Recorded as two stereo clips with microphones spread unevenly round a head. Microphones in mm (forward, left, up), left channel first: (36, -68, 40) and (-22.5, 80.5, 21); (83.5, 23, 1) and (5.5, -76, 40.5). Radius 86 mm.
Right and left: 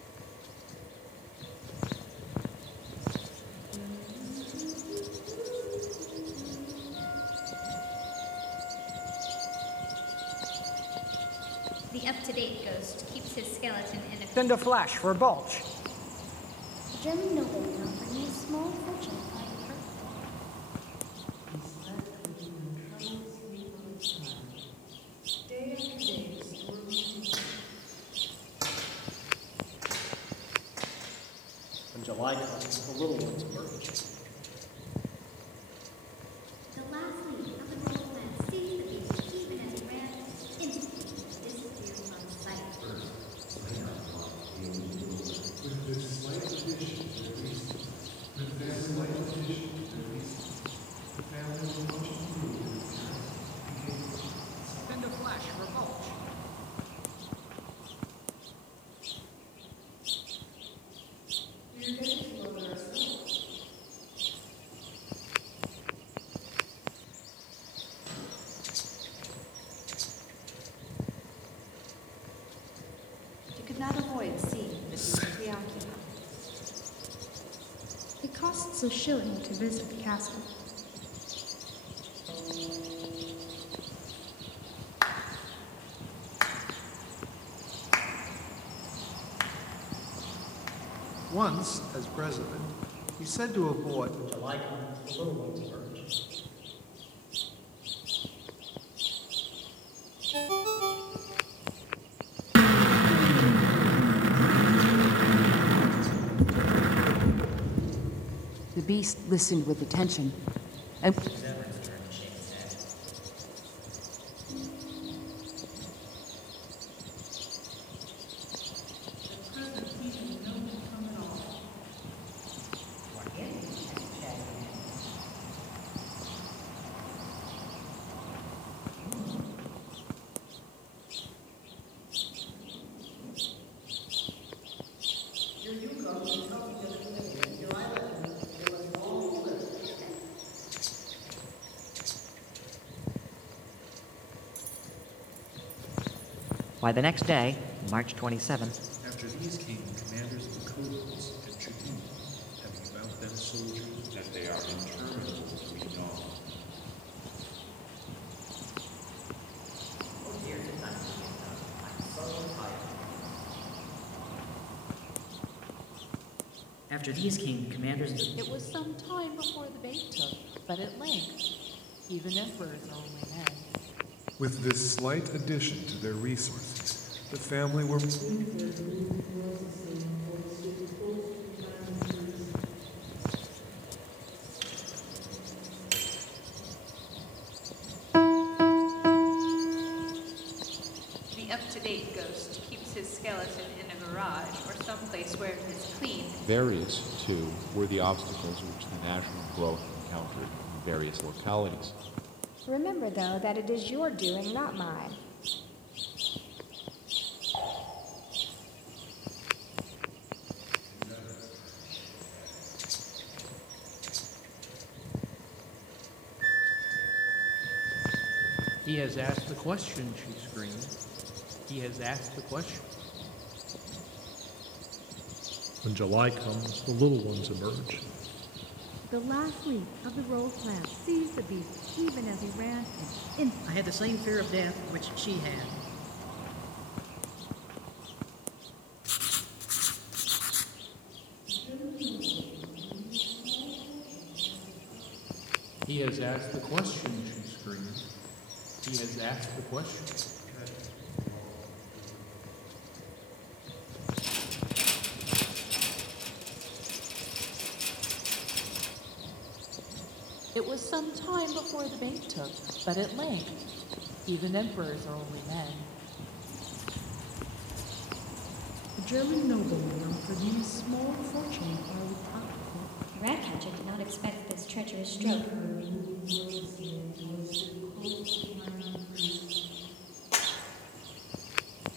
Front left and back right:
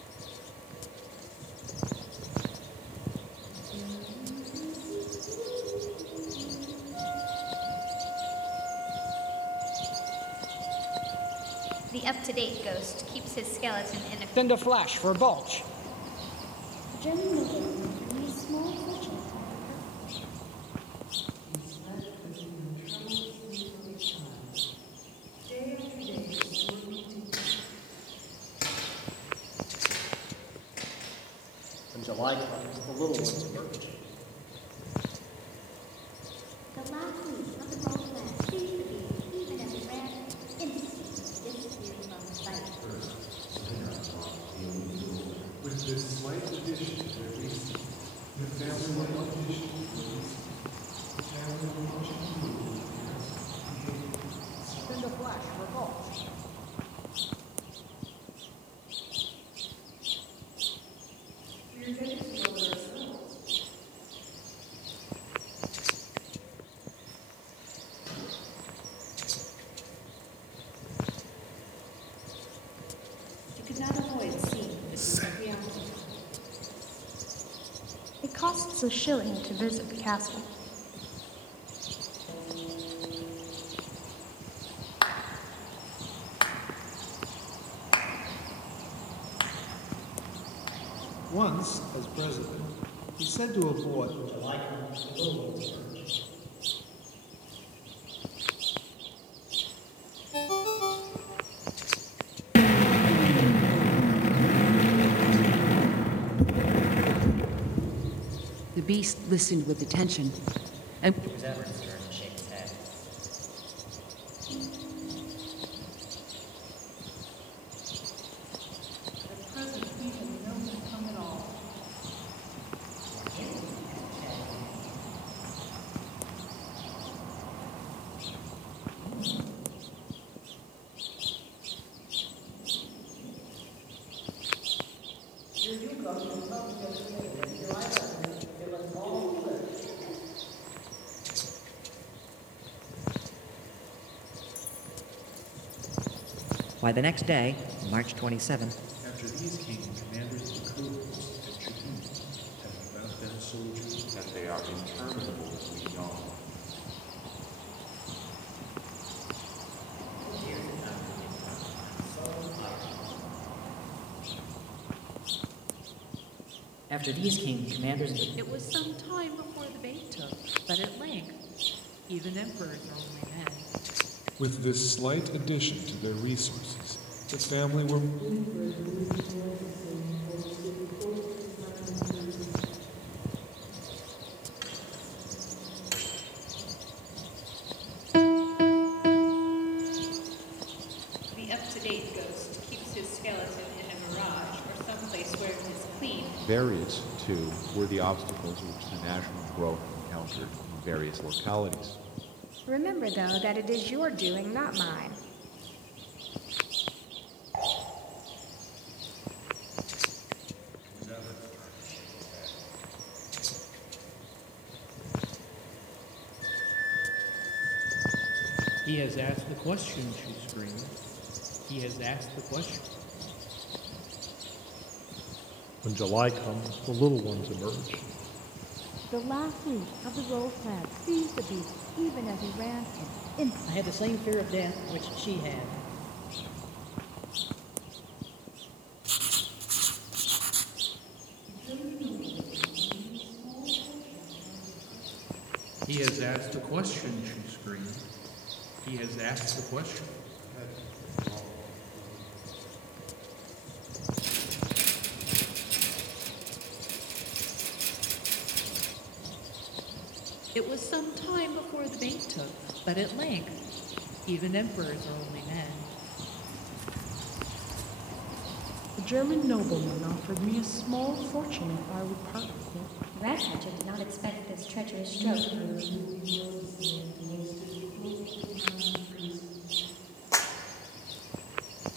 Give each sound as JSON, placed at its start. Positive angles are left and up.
{"t": 3.7, "sound": "singing", "azimuth_deg": 180, "distance_m": 4.5}
{"t": 6.9, "sound": "a flute", "azimuth_deg": -75, "distance_m": 1.8}
{"t": 11.9, "sound": "a woman speaking", "azimuth_deg": -35, "distance_m": 2.5}
{"t": 14.4, "sound": "a man speaking", "azimuth_deg": 5, "distance_m": 0.6}
{"t": 16.9, "sound": "a woman speaking", "azimuth_deg": 25, "distance_m": 3.5}
{"t": 21.4, "sound": "a woman speaking", "azimuth_deg": 0, "distance_m": 7.5}
{"t": 25.5, "sound": "a woman speaking", "azimuth_deg": 70, "distance_m": 5.0}
{"t": 27.3, "sound": "footsteps", "azimuth_deg": 40, "distance_m": 4.5}
{"t": 31.9, "sound": "a man speaking", "azimuth_deg": -5, "distance_m": 3.0}
{"t": 36.7, "sound": "a woman speaking", "azimuth_deg": 135, "distance_m": 4.5}
{"t": 42.8, "sound": "a man speaking", "azimuth_deg": 85, "distance_m": 5.5}
{"t": 45.6, "sound": "a man speaking", "azimuth_deg": -30, "distance_m": 5.0}
{"t": 48.3, "sound": "a man speaking", "azimuth_deg": 15, "distance_m": 9.5}
{"t": 54.9, "sound": "a man speaking", "azimuth_deg": 120, "distance_m": 1.9}
{"t": 61.7, "sound": "a woman speaking", "azimuth_deg": -120, "distance_m": 8.0}
{"t": 68.0, "sound": "a microwave", "azimuth_deg": 60, "distance_m": 9.5}
{"t": 73.6, "sound": "a woman speaking", "azimuth_deg": 25, "distance_m": 3.5}
{"t": 75.0, "sound": "whispering", "azimuth_deg": -60, "distance_m": 1.4}
{"t": 78.2, "sound": "a woman speaking", "azimuth_deg": -35, "distance_m": 1.8}
{"t": 82.3, "sound": "a guitar", "azimuth_deg": 20, "distance_m": 4.0}
{"t": 85.0, "sound": "a clap", "azimuth_deg": 0, "distance_m": 1.6}
{"t": 91.3, "sound": "a man speaking", "azimuth_deg": 25, "distance_m": 1.7}
{"t": 94.2, "sound": "a man speaking", "azimuth_deg": 25, "distance_m": 7.0}
{"t": 100.3, "sound": "a ringtone", "azimuth_deg": 95, "distance_m": 0.6}
{"t": 102.5, "sound": "a drill", "azimuth_deg": 105, "distance_m": 1.5}
{"t": 108.8, "sound": "a woman speaking", "azimuth_deg": -145, "distance_m": 0.7}
{"t": 111.2, "sound": "a man speaking", "azimuth_deg": -50, "distance_m": 5.0}
{"t": 114.5, "sound": "a ringtone", "azimuth_deg": 60, "distance_m": 6.0}
{"t": 119.3, "sound": "a woman speaking", "azimuth_deg": -60, "distance_m": 4.0}
{"t": 123.1, "sound": "a man speaking", "azimuth_deg": -170, "distance_m": 7.0}
{"t": 128.9, "sound": "a zipper", "azimuth_deg": 20, "distance_m": 3.0}
{"t": 135.6, "sound": "a man speaking", "azimuth_deg": 135, "distance_m": 8.5}
{"t": 139.0, "sound": "a woman speaking", "azimuth_deg": 85, "distance_m": 4.5}
{"t": 144.6, "sound": "keys jangling", "azimuth_deg": 85, "distance_m": 3.0}
{"t": 146.8, "sound": "a man speaking", "azimuth_deg": -165, "distance_m": 0.7}
{"t": 149.0, "sound": "a man speaking", "azimuth_deg": 85, "distance_m": 3.0}
{"t": 154.1, "sound": "a man speaking", "azimuth_deg": 155, "distance_m": 3.0}
{"t": 160.2, "sound": "a man speaking", "azimuth_deg": 30, "distance_m": 6.0}
{"t": 166.9, "sound": "a man speaking", "azimuth_deg": -80, "distance_m": 2.0}
{"t": 168.4, "sound": "a woman speaking", "azimuth_deg": -140, "distance_m": 1.5}
{"t": 174.4, "sound": "a man speaking", "azimuth_deg": 5, "distance_m": 1.5}
{"t": 178.2, "sound": "a woman speaking", "azimuth_deg": 160, "distance_m": 4.0}
{"t": 184.6, "sound": "a microwave", "azimuth_deg": 160, "distance_m": 2.0}
{"t": 188.1, "sound": "a piano", "azimuth_deg": -175, "distance_m": 1.1}
{"t": 191.3, "sound": "a woman speaking", "azimuth_deg": 25, "distance_m": 3.0}
{"t": 196.5, "sound": "a man speaking", "azimuth_deg": 160, "distance_m": 0.7}
{"t": 202.7, "sound": "a woman speaking", "azimuth_deg": -135, "distance_m": 1.1}
{"t": 207.5, "sound": "dishes clattering", "azimuth_deg": -130, "distance_m": 8.0}
{"t": 210.8, "sound": "a man speaking", "azimuth_deg": -40, "distance_m": 9.5}
{"t": 216.4, "sound": "a flute", "azimuth_deg": 125, "distance_m": 1.9}
{"t": 218.9, "sound": "a man speaking", "azimuth_deg": 25, "distance_m": 1.0}
{"t": 225.8, "sound": "a man speaking", "azimuth_deg": 130, "distance_m": 0.5}
{"t": 229.0, "sound": "a woman speaking", "azimuth_deg": 140, "distance_m": 0.6}
{"t": 233.7, "sound": "a man speaking", "azimuth_deg": 105, "distance_m": 1.3}
{"t": 239.0, "sound": "writing", "azimuth_deg": -80, "distance_m": 0.9}
{"t": 241.5, "sound": "a woman speaking", "azimuth_deg": -50, "distance_m": 9.0}
{"t": 245.9, "sound": "a man speaking", "azimuth_deg": -135, "distance_m": 1.9}
{"t": 250.4, "sound": "a man speaking", "azimuth_deg": -65, "distance_m": 4.5}
{"t": 254.2, "sound": "a rattle", "azimuth_deg": -155, "distance_m": 0.7}
{"t": 260.6, "sound": "a woman speaking", "azimuth_deg": 45, "distance_m": 1.2}
{"t": 266.5, "sound": "writing", "azimuth_deg": -120, "distance_m": 2.0}
{"t": 269.0, "sound": "a woman speaking", "azimuth_deg": -45, "distance_m": 1.3}
{"t": 273.1, "sound": "a woman speaking", "azimuth_deg": 170, "distance_m": 2.5}
{"t": 275.1, "sound": "a woman speaking", "azimuth_deg": 55, "distance_m": 9.5}
{"t": 280.3, "sound": "a clap", "azimuth_deg": -15, "distance_m": 1.8}